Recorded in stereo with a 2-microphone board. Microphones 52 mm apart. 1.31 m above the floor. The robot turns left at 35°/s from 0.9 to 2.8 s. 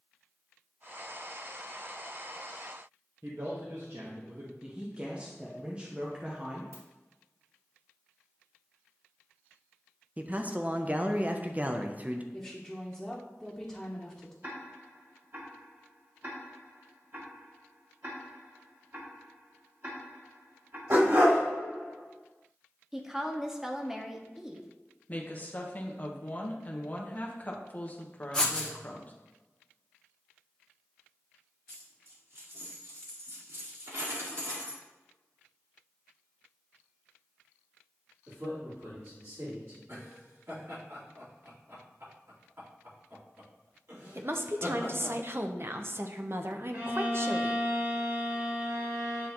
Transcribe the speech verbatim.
He belted his jacket with a... Did he guess that Wrench lurked behind? He passed along gallery after gallery through... If she joins up, there'll be time enough to... He called this fellow Mary Eve. Make a stuffing of one and one half cupfuls of dry breadcrumbs. The foot will put into the stage. It must be time to sight home now, said her mother. I'm quite chilly.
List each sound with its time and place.
3.2 s a man speaking: 80° right, 1.2 m
4.6 s a woman speaking: 25° right (ahead or behind), 0.9 m
6.7 s a ringtone: 75° right (ahead or behind), 2.5 m
10.2 s a man speaking: 25° right (ahead or behind), 0.5 m
12.3 s a woman speaking: centre (ahead or behind), 0.9 m
14.4 s ticking: 45° right (ahead or behind), 1.7 m
20.9 s a dog barking: 45° right (ahead or behind), 2.5 m
22.9 s a woman speaking: 5° right (ahead or behind), 0.8 m
25.1 s a woman speaking: 30° left (ahead or behind), 1.0 m
28.3 s writing: 10° left (ahead or behind), 1.4 m
31.7 s a dropped coin: 55° right (ahead or behind), 1.4 m
38.3 s a man speaking: 70° right (ahead or behind), 3 m
39.9 s laughter: 60° right (ahead or behind), 2.5 m
44.1 s a woman speaking: 50° right (ahead or behind), 0.6 m
46.7 s a violin: 50° right (ahead or behind), 2 m